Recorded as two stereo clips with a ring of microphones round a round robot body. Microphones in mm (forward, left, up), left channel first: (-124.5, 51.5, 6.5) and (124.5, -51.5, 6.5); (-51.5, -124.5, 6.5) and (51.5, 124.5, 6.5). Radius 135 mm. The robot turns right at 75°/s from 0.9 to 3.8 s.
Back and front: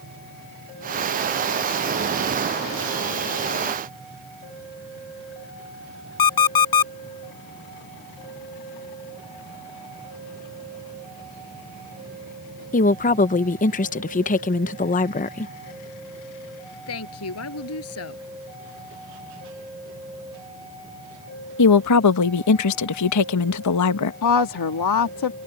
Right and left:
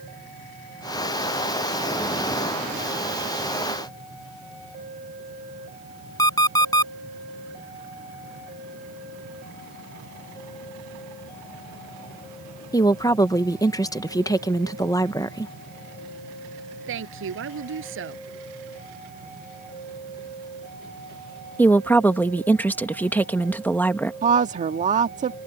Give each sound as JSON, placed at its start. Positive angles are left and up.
{"t": 6.2, "sound": "an alarm clock", "azimuth_deg": 170}
{"t": 12.7, "sound": "a woman speaking", "azimuth_deg": 180}
{"t": 16.9, "sound": "a woman speaking", "azimuth_deg": 115}
{"t": 21.6, "sound": "a woman speaking", "azimuth_deg": 165}
{"t": 24.2, "sound": "a woman speaking", "azimuth_deg": 135}